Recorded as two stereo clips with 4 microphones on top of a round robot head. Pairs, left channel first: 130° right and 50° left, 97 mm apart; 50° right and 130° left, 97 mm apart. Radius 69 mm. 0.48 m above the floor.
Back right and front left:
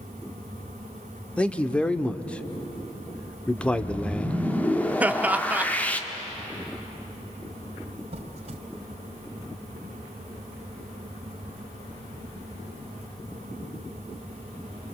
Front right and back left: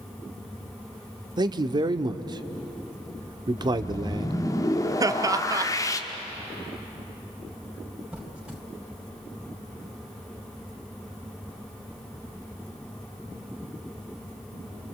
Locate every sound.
1.4 s a man speaking: 155° left, 1.0 m
3.6 s a whoosh: 65° right, 1.5 m
5.0 s laughter: 115° left, 0.9 m
8.1 s a squeak: 45° left, 2.5 m